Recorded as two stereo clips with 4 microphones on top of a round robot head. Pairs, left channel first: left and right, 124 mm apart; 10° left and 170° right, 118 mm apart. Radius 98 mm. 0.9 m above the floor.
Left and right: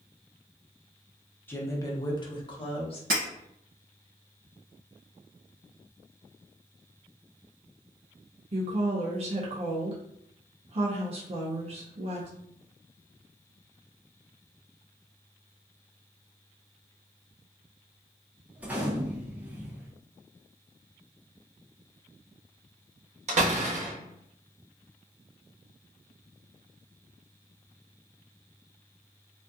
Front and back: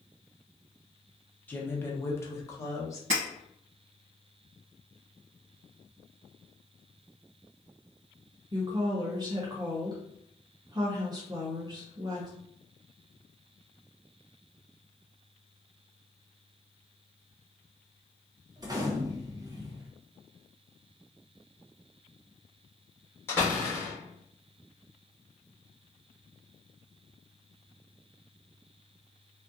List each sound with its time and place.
1.5 s a woman speaking: 55° left, 0.8 m; by 3.0 s 70° left, 1.3 m
3.1 s breaking glass: 120° right, 1.6 m
8.5 s a woman speaking: 120° right, 0.6 m
18.6 s a gunshot: 160° right, 0.7 m
23.3 s a door slam: 60° right, 0.7 m